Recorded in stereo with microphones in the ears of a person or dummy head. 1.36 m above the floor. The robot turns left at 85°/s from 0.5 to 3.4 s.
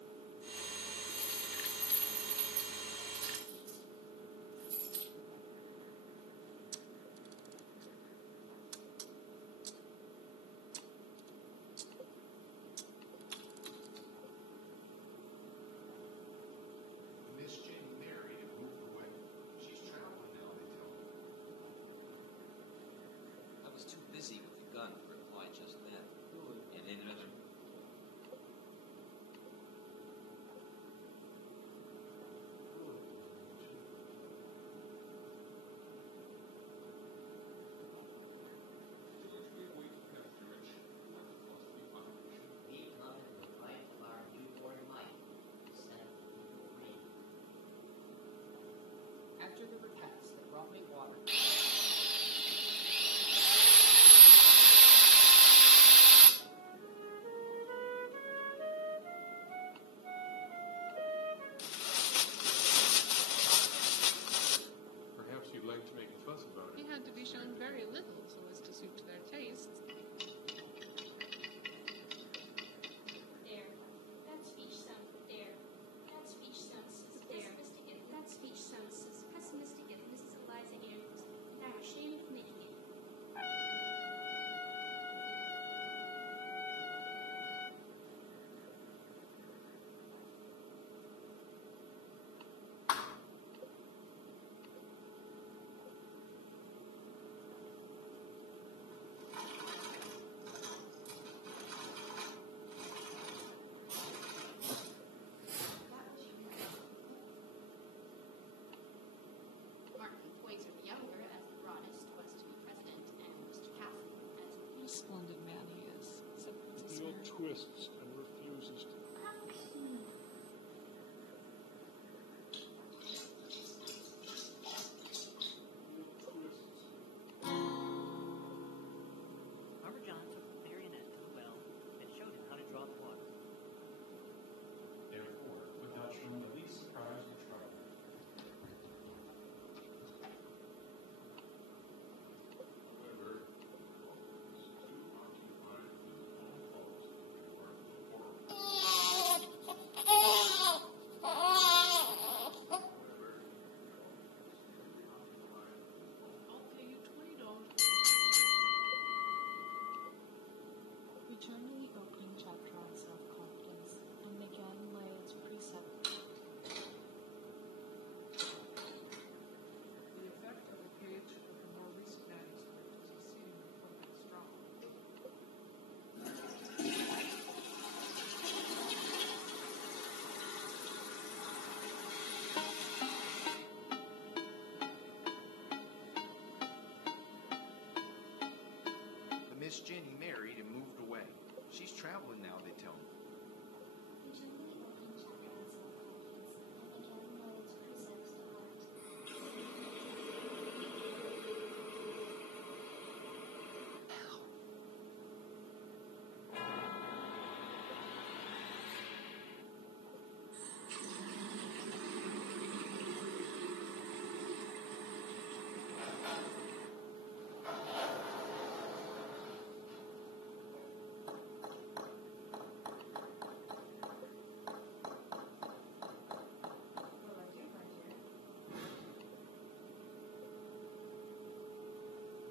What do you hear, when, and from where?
1.1 s keys jangling: 85° left, 6 m; by 5.1 s 70° right (ahead or behind), 6 m
6.7 s a camera shutter: 65° right (ahead or behind), 0.5 m
13.3 s a splash: 50° right (ahead or behind), 0.9 m
17.2 s a man speaking: 85° right, 5 m
23.6 s a man speaking: 75° left (ahead or behind), 1.3 m
26.3 s a man speaking: 35° right (ahead or behind), 1.7 m
32.7 s a man speaking: 75° left (ahead or behind), 3.5 m
39.2 s a man speaking: 60° right (ahead or behind), 1.1 m
42.6 s a man speaking: 75° left (ahead or behind), 3.5 m
49.4 s a man speaking: 30° right (ahead or behind), 1.2 m
51.3 s a drill: 5° right (ahead or behind), 1.2 m
56.4 s a flute: 30° right (ahead or behind), 1.3 m
61.6 s tearing paper: 55° left (ahead or behind), 0.9 m
65.2 s a man speaking: 80° left, 0.9 m
66.8 s a woman speaking: 40° right (ahead or behind), 0.5 m
69.9 s cutlery clinking: centre (ahead or behind), 0.6 m
73.3 s a woman speaking: 10° right (ahead or behind), 8 m
75.1 s a woman speaking: 60° left (ahead or behind), 5.5 m
77.1 s a woman speaking: 50° right (ahead or behind), 0.8 m
83.3 s a trumpet: 10° left (ahead or behind), 0.5 m
92.9 s a thud: 55° left (ahead or behind), 1.3 m
98.9 s a drawer: 85° right, 6.5 m
103.9 s footsteps: 35° right (ahead or behind), 2.5 m; by 106.8 s 45° right (ahead or behind), 1.8 m
105.9 s a woman speaking: 75° right (ahead or behind), 1.8 m
110.0 s a woman speaking: 70° right (ahead or behind), 1.8 m
114.8 s a woman speaking: 25° left (ahead or behind), 0.5 m
116.8 s a man speaking: 20° left (ahead or behind), 0.7 m
119.0 s a child speaking: 55° right (ahead or behind), 0.9 m
122.5 s a splash: 25° left (ahead or behind), 9 m
125.7 s a man speaking: 70° left (ahead or behind), 3 m
127.4 s a guitar: 70° left (ahead or behind), 1.6 m
129.8 s a man speaking: 45° left (ahead or behind), 0.8 m
135.1 s a man speaking: 45° left (ahead or behind), 3 m
138.2 s running footsteps: 55° left (ahead or behind), 2.5 m; by 142.4 s 70° left (ahead or behind), 4.5 m
142.8 s a man speaking: 45° left (ahead or behind), 6.5 m
148.5 s a baby crying: 25° left (ahead or behind), 1.0 m
152.9 s a man speaking: 70° left (ahead or behind), 5 m
156.5 s a woman speaking: 45° right (ahead or behind), 0.7 m
157.8 s a bell: 75° left (ahead or behind), 0.5 m
161.3 s a woman speaking: 25° right (ahead or behind), 0.7 m
166.0 s a door slam: 60° right (ahead or behind), 4 m
170.1 s a woman speaking: 55° left (ahead or behind), 1.6 m
174.8 s a cowbell: 45° left (ahead or behind), 0.9 m
176.2 s a toilet flushing: 80° left, 3.5 m
182.6 s a ringtone: 25° left (ahead or behind), 0.6 m
189.5 s a man speaking: 65° left (ahead or behind), 0.9 m
194.2 s a woman speaking: 25° right (ahead or behind), 8.5 m
199.0 s a running tap: 10° left (ahead or behind), 1.8 m
204.1 s whispering: 75° right (ahead or behind), 0.7 m
206.5 s a chime: 40° left (ahead or behind), 0.7 m
210.5 s a running tap: 60° right (ahead or behind), 0.7 m
215.9 s a sliding door: 10° right (ahead or behind), 5 m
221.3 s tapping: 20° right (ahead or behind), 2.5 m
227.2 s a woman speaking: 15° right (ahead or behind), 7.5 m
228.7 s an explosion: 45° right (ahead or behind), 2.5 m